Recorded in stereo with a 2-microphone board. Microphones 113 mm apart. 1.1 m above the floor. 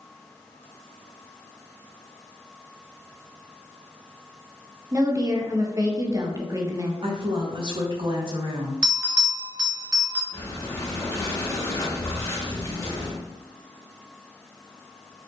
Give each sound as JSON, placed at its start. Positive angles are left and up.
{"t": 4.9, "sound": "a woman speaking", "side_deg": -30, "distance_m": 0.6}
{"t": 7.0, "sound": "a woman speaking", "side_deg": -50, "distance_m": 0.8}
{"t": 8.8, "sound": "a bell", "side_deg": -10, "distance_m": 1.2}
{"t": 10.3, "sound": "breathing", "side_deg": 25, "distance_m": 1.0}